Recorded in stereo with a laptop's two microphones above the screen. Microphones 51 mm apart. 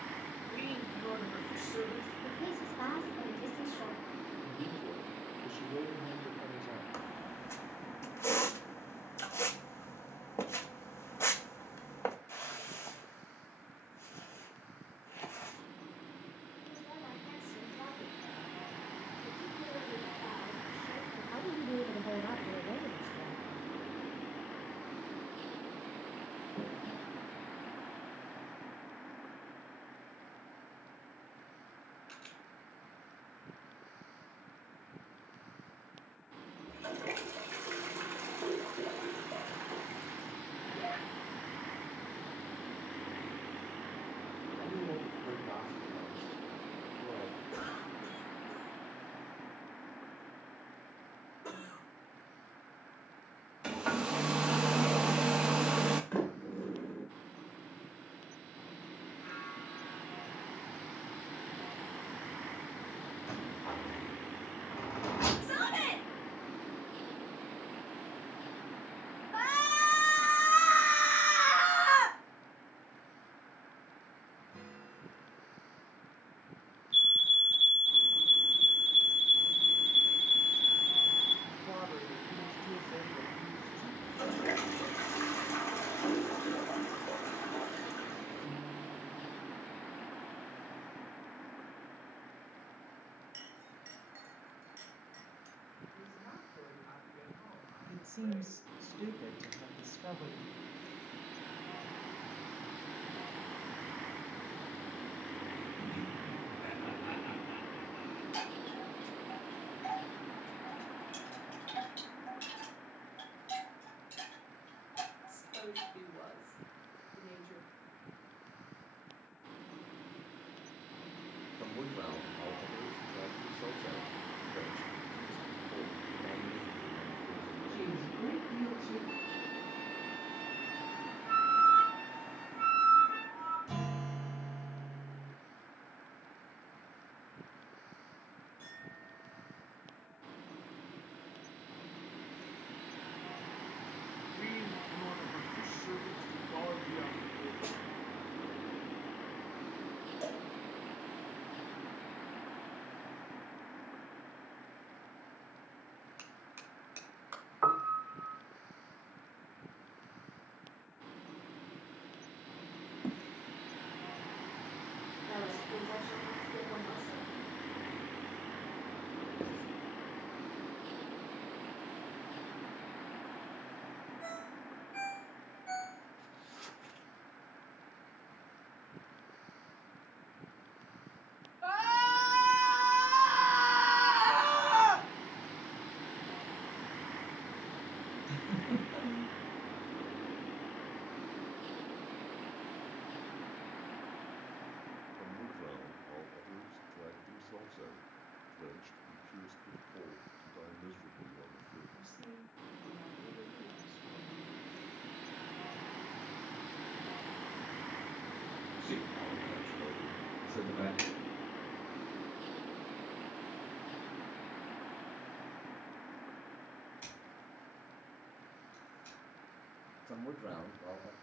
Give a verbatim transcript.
True. The pace is fast and the distance short. Bingo! You should wear your hand protectors up. Just let our pencil drop it. The key here with the file is sharpen. How will you be able to hold up for a regular stroke? How do you hold the curved nozzle without risking alcohol? Troy, Father, they finished Tuesday and he is too He's not very happy at home, I'm It afraid. seems stupid to have discovered Supposed he was a teenager. Someone drowned while others dragged themselves out, drenched in purest of cold, to die miserably on the frozen road. She's a great deal too. Queen, can order her fish servants to guard the outgate. Well, I suppose I shall have to get one myself. Someone drowned while others dragged themselves out, drenched and pierced with cold, to die miserably on the frozen. You see, when I live in the Austrian. Sit down there, Toad, said the vet. Some were drowned while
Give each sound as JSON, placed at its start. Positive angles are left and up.
{"t": 0.5, "sound": "a man speaking", "side_deg": 60, "distance_m": 5.0}
{"t": 2.2, "sound": "a woman speaking", "side_deg": 85, "distance_m": 2.5}
{"t": 4.4, "sound": "a man speaking", "side_deg": -20, "distance_m": 2.5}
{"t": 6.9, "sound": "a squeak", "side_deg": 60, "distance_m": 0.6}
{"t": 12.3, "sound": "a whoosh", "side_deg": 60, "distance_m": 1.0}
{"t": 16.6, "sound": "a woman speaking", "side_deg": 60, "distance_m": 6.5}
{"t": 21.3, "sound": "a woman speaking", "side_deg": 60, "distance_m": 0.7}
{"t": 26.6, "sound": "a toilet flushing", "side_deg": -25, "distance_m": 2.0}
{"t": 32.1, "sound": "a camera shutter", "side_deg": 15, "distance_m": 1.5}
{"t": 36.7, "sound": "a toilet flushing", "side_deg": -55, "distance_m": 1.0}
{"t": 40.5, "sound": "a zipper", "side_deg": 55, "distance_m": 4.0}
{"t": 44.6, "sound": "a man speaking", "side_deg": 40, "distance_m": 6.5}
{"t": 47.5, "sound": "a cough", "side_deg": 55, "distance_m": 4.5}
{"t": 53.6, "sound": "a hair dryer", "side_deg": -15, "distance_m": 1.0}
{"t": 56.1, "sound": "a sliding door", "side_deg": 40, "distance_m": 1.7}
{"t": 59.2, "sound": "a bell", "side_deg": 55, "distance_m": 2.0}
{"t": 63.3, "sound": "a rattle", "side_deg": 80, "distance_m": 3.0}
{"t": 65.4, "sound": "a shout", "side_deg": 55, "distance_m": 1.5}
{"t": 69.3, "sound": "a shout", "side_deg": 40, "distance_m": 1.2}
{"t": 74.5, "sound": "a guitar", "side_deg": -35, "distance_m": 2.0}
{"t": 76.9, "sound": "a fire alarm", "side_deg": -15, "distance_m": 1.1}
{"t": 81.5, "sound": "a woman speaking", "side_deg": -45, "distance_m": 1.4}
{"t": 84.0, "sound": "a toilet flushing", "side_deg": 70, "distance_m": 1.4}
{"t": 88.4, "sound": "a guitar", "side_deg": -10, "distance_m": 3.0}
{"t": 93.3, "sound": "a clink", "side_deg": -55, "distance_m": 1.4}
{"t": 95.9, "sound": "a woman speaking", "side_deg": 75, "distance_m": 4.0}
{"t": 97.9, "sound": "a woman speaking", "side_deg": -55, "distance_m": 1.3}
{"t": 99.4, "sound": "a finger snap", "side_deg": -20, "distance_m": 1.2}
{"t": 105.8, "sound": "laughter", "side_deg": 65, "distance_m": 5.5}
{"t": 108.3, "sound": "a chime", "side_deg": 40, "distance_m": 6.0}
{"t": 115.3, "sound": "a woman speaking", "side_deg": 50, "distance_m": 5.0}
{"t": 121.6, "sound": "a man speaking", "side_deg": -25, "distance_m": 3.0}
{"t": 127.7, "sound": "a woman speaking", "side_deg": 35, "distance_m": 3.0}
{"t": 129.1, "sound": "a flute", "side_deg": 35, "distance_m": 2.5}
{"t": 133.7, "sound": "a guitar", "side_deg": -10, "distance_m": 4.0}
{"t": 138.6, "sound": "a clink", "side_deg": 35, "distance_m": 4.5}
{"t": 144.3, "sound": "a man speaking", "side_deg": 55, "distance_m": 1.7}
{"t": 147.6, "sound": "a snare drum", "side_deg": -45, "distance_m": 2.5}
{"t": 150.2, "sound": "a cowbell", "side_deg": 75, "distance_m": 3.0}
{"t": 156.2, "sound": "a clap", "side_deg": -50, "distance_m": 2.0}
{"t": 157.6, "sound": "a piano", "side_deg": -40, "distance_m": 0.5}
{"t": 163.0, "sound": "a thud", "side_deg": 35, "distance_m": 0.6}
{"t": 165.3, "sound": "a woman speaking", "side_deg": 65, "distance_m": 3.5}
{"t": 169.4, "sound": "writing", "side_deg": 40, "distance_m": 0.9}
{"t": 174.2, "sound": "a ringtone", "side_deg": 35, "distance_m": 4.0}
{"t": 176.2, "sound": "a zipper", "side_deg": -10, "distance_m": 3.0}
{"t": 181.6, "sound": "a shout", "side_deg": -45, "distance_m": 2.5}
{"t": 188.3, "sound": "a giggle", "side_deg": 70, "distance_m": 4.0}
{"t": 195.2, "sound": "a man speaking", "side_deg": 5, "distance_m": 1.2}
{"t": 201.9, "sound": "a woman speaking", "side_deg": -20, "distance_m": 3.0}
{"t": 208.8, "sound": "a man speaking", "side_deg": 50, "distance_m": 5.5}
{"t": 211.0, "sound": "a clap", "side_deg": -40, "distance_m": 3.0}
{"t": 217.0, "sound": "scissors", "side_deg": 40, "distance_m": 4.0}
{"t": 220.1, "sound": "a man speaking", "side_deg": 5, "distance_m": 2.0}